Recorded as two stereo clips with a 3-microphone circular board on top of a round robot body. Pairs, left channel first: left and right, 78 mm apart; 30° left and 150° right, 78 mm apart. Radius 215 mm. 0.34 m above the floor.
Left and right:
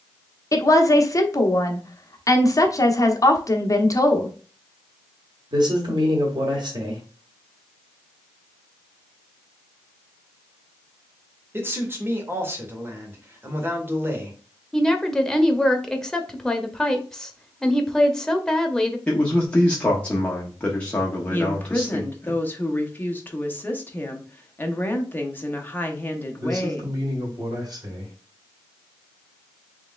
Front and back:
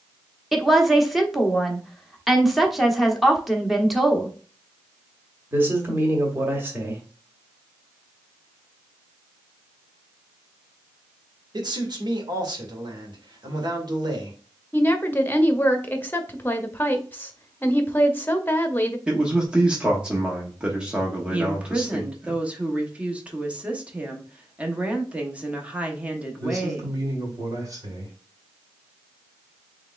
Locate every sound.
0.5 s a woman speaking: 120° left, 1.3 m
5.5 s a man speaking: 90° right, 2 m
11.5 s a man speaking: 150° right, 2.0 m
14.7 s a woman speaking: 15° left, 1.1 m
19.1 s a man speaking: 150° left, 1.5 m
21.3 s a woman speaking: 145° left, 1.4 m
26.4 s a man speaking: 115° right, 3 m